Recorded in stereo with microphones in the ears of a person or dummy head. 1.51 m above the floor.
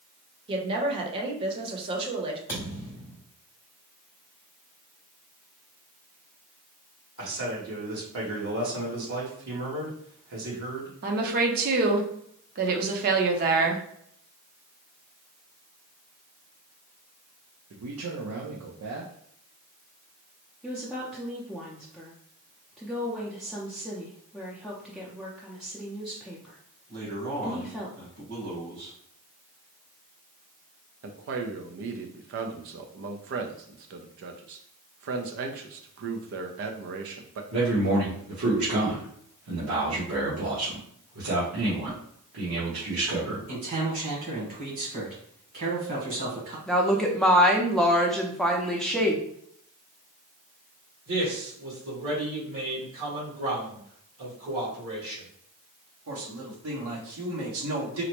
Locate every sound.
0.5 s a woman speaking: 35° right (ahead or behind), 0.9 m
2.5 s a thud: 20° left (ahead or behind), 1.0 m
7.2 s a man speaking: 70° right (ahead or behind), 1.4 m
11.0 s a woman speaking: 50° right (ahead or behind), 0.7 m
17.7 s a man speaking: 70° right (ahead or behind), 0.6 m
20.6 s a woman speaking: 5° right (ahead or behind), 0.6 m
26.9 s a man speaking: 60° right (ahead or behind), 2 m
31.0 s a man speaking: 50° right (ahead or behind), 0.5 m
37.5 s a man speaking: 65° right (ahead or behind), 1.2 m
43.5 s a man speaking: 40° right (ahead or behind), 1.4 m
46.7 s a woman speaking: centre (ahead or behind), 0.7 m
51.1 s a man speaking: 65° right (ahead or behind), 1.6 m
56.1 s a man speaking: 75° right (ahead or behind), 1.3 m